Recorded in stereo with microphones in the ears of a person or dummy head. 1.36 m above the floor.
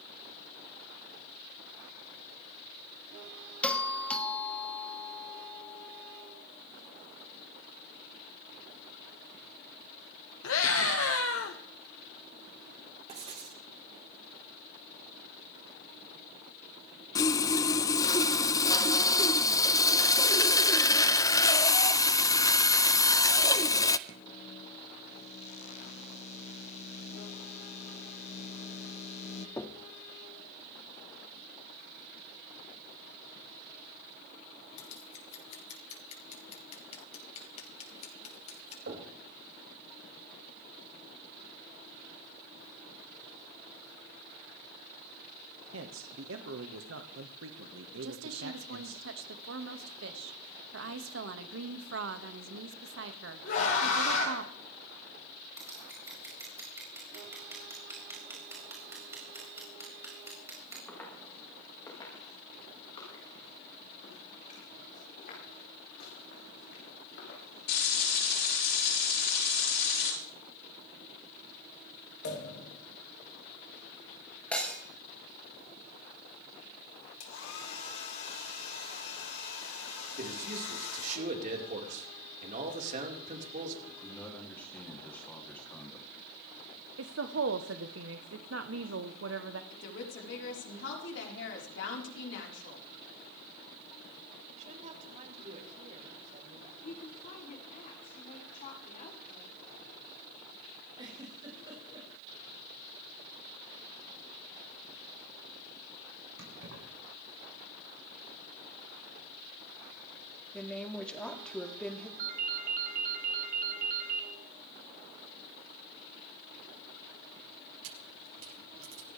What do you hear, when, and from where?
3.6 s a doorbell: 5° left (ahead or behind), 1.5 m
10.4 s a scream: 85° left, 1.2 m
13.1 s writing: 30° right (ahead or behind), 1.6 m
17.1 s sawing: 20° left (ahead or behind), 0.5 m
24.1 s a microwave: 40° left (ahead or behind), 1.0 m
29.6 s knocking: 15° left (ahead or behind), 1.8 m
34.8 s scissors: 40° left (ahead or behind), 4 m
38.9 s knocking: 50° right (ahead or behind), 5.5 m
45.7 s a man speaking: 75° right (ahead or behind), 1.4 m
48.0 s a woman speaking: 65° right (ahead or behind), 1.8 m
53.4 s a scream: 75° left (ahead or behind), 9 m
55.6 s scissors: 10° right (ahead or behind), 5.5 m
60.9 s footsteps: 10° left (ahead or behind), 8.5 m; by 68.4 s 70° left (ahead or behind), 13.5 m
67.7 s frying: 65° left (ahead or behind), 9 m
72.2 s a pop: 60° left (ahead or behind), 4 m
74.5 s breaking glass: 10° left (ahead or behind), 6.5 m
77.2 s a hair dryer: 80° left, 3.5 m
80.2 s a man speaking: 50° right (ahead or behind), 4.5 m
83.9 s a man speaking: 15° left (ahead or behind), 3 m
87.0 s a woman speaking: 70° right (ahead or behind), 1.0 m
89.7 s a woman speaking: 70° left (ahead or behind), 4.5 m
94.5 s a woman speaking: 45° right (ahead or behind), 6.5 m
96.8 s a woman speaking: 45° left (ahead or behind), 3.5 m
101.0 s a giggle: 20° right (ahead or behind), 6 m
106.4 s keys jangling: 65° right (ahead or behind), 7.5 m
110.5 s a woman speaking: 5° left (ahead or behind), 3.5 m
112.2 s a ringtone: 55° right (ahead or behind), 2.5 m
117.8 s a camera shutter: 80° right, 9 m